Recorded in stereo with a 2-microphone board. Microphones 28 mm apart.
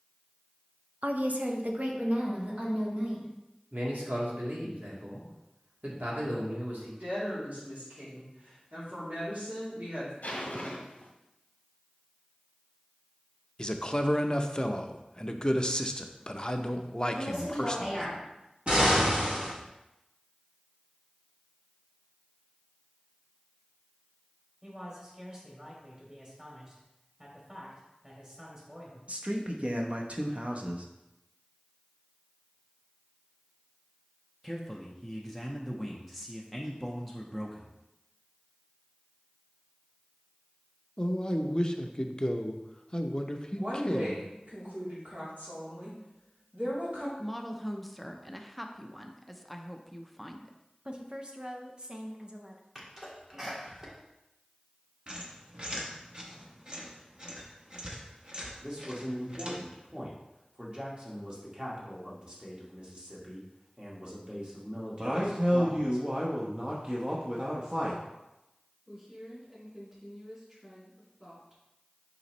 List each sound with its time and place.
1.0 s a woman speaking: 55° right (ahead or behind), 0.5 m; by 3.3 s 60° right (ahead or behind), 2 m
3.7 s a man speaking: 75° right (ahead or behind), 1.7 m
7.0 s a woman speaking: 75° right (ahead or behind), 3 m
10.2 s a zipper: 55° left (ahead or behind), 1.4 m
13.6 s a man speaking: 25° left (ahead or behind), 0.6 m
17.1 s a woman speaking: 10° right (ahead or behind), 3.5 m
18.7 s an explosion: 35° right (ahead or behind), 1.6 m
24.6 s a man speaking: 35° right (ahead or behind), 2.5 m
29.1 s a man speaking: 50° right (ahead or behind), 0.9 m
34.4 s a man speaking: 5° right (ahead or behind), 0.7 m
41.0 s a man speaking: 25° left (ahead or behind), 0.6 m
43.6 s a woman speaking: 75° right (ahead or behind), 3 m
47.2 s a woman speaking: 5° left (ahead or behind), 0.6 m
50.9 s a woman speaking: 30° right (ahead or behind), 0.8 m
52.8 s a sneeze: 15° right (ahead or behind), 1.9 m
55.1 s a squeak: 35° right (ahead or behind), 0.9 m
58.6 s a man speaking: 40° right (ahead or behind), 1.6 m
65.0 s a man speaking: 40° right (ahead or behind), 0.8 m
68.9 s a woman speaking: 25° right (ahead or behind), 2.5 m